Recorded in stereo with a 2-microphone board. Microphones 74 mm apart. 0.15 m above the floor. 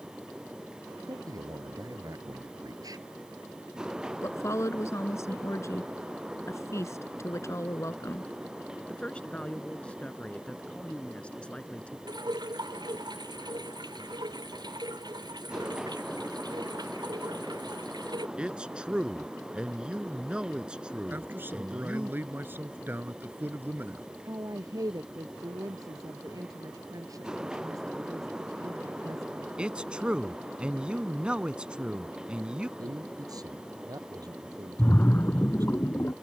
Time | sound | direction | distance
1.1 | a man speaking | 55° right (ahead or behind) | ?
4.2 | a woman speaking | 40° left (ahead or behind) | ?
8.9 | a woman speaking | 15° left (ahead or behind) | ?
12.1 | dripping | 65° right (ahead or behind) | ?
18.4 | a man speaking | 15° right (ahead or behind) | ?
21.1 | a man speaking | 30° right (ahead or behind) | ?
24.2 | a woman speaking | 50° right (ahead or behind) | ?
29.6 | a man speaking | 15° right (ahead or behind) | ?
32.8 | a man speaking | 55° right (ahead or behind) | ?
34.8 | a splash | 30° left (ahead or behind) | ?